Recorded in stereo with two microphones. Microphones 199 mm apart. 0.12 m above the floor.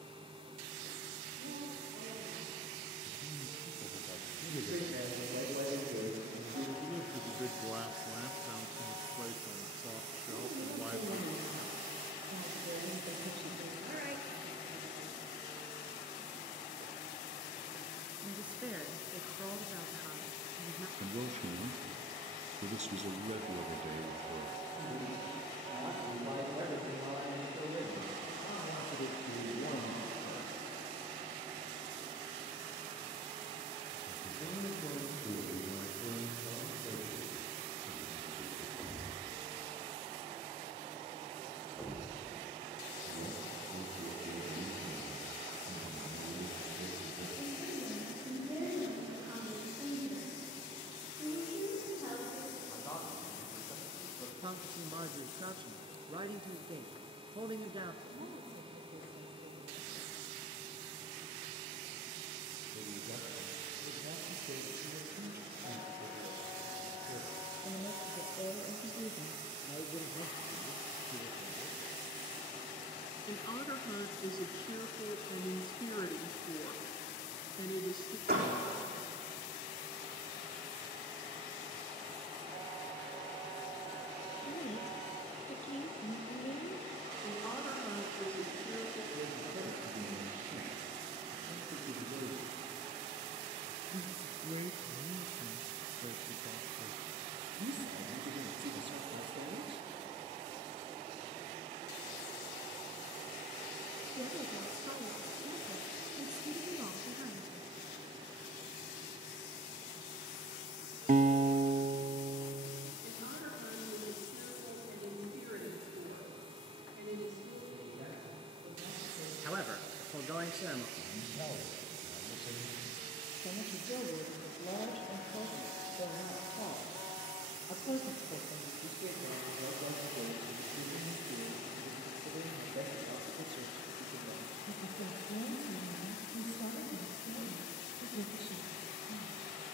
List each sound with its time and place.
1.4 s a woman speaking: 80° right, 8 m
3.0 s a man speaking: 25° left (ahead or behind), 3 m
4.5 s a man speaking: 75° right (ahead or behind), 6.5 m
6.8 s a man speaking: 5° right (ahead or behind), 1.2 m
10.3 s a woman speaking: 60° right (ahead or behind), 4 m
13.8 s a woman speaking: 50° right (ahead or behind), 3 m
18.2 s a woman speaking: 5° right (ahead or behind), 1.2 m
21.0 s a man speaking: 35° right (ahead or behind), 1.5 m
24.8 s a man speaking: 20° right (ahead or behind), 7.5 m
28.4 s a man speaking: 60° left (ahead or behind), 3.5 m
34.1 s a man speaking: 15° left (ahead or behind), 5.5 m
38.8 s a thud: centre (ahead or behind), 5.5 m
43.0 s a man speaking: 75° right (ahead or behind), 9.5 m
47.4 s a woman speaking: 15° right (ahead or behind), 9.5 m
52.7 s a man speaking: 15° left (ahead or behind), 7 m
54.4 s a man speaking: 25° right (ahead or behind), 1.1 m
58.0 s a woman speaking: 50° right (ahead or behind), 4 m
62.7 s a man speaking: 55° right (ahead or behind), 3 m
67.6 s a woman speaking: 15° left (ahead or behind), 1.6 m
69.6 s a man speaking: 25° left (ahead or behind), 1.3 m
73.3 s a woman speaking: 20° left (ahead or behind), 1.1 m
78.3 s a door slam: 55° right (ahead or behind), 5 m
84.4 s a woman speaking: 35° left (ahead or behind), 2.5 m
87.2 s a woman speaking: 5° left (ahead or behind), 5 m
89.1 s a man speaking: 45° right (ahead or behind), 3.5 m
93.9 s a man speaking: 30° right (ahead or behind), 1.2 m
97.5 s a woman speaking: 65° right (ahead or behind), 3.5 m
104.2 s a woman speaking: 20° right (ahead or behind), 1.8 m
111.1 s a guitar: 45° right (ahead or behind), 0.5 m
113.0 s a woman speaking: 65° right (ahead or behind), 7 m
117.7 s a man speaking: 65° right (ahead or behind), 6.5 m
119.4 s a man speaking: 5° right (ahead or behind), 1.1 m
121.0 s a man speaking: 25° left (ahead or behind), 3.5 m
123.3 s a woman speaking: 30° left (ahead or behind), 3 m
128.8 s a man speaking: 65° right (ahead or behind), 3.5 m
134.7 s a woman speaking: 60° left (ahead or behind), 4.5 m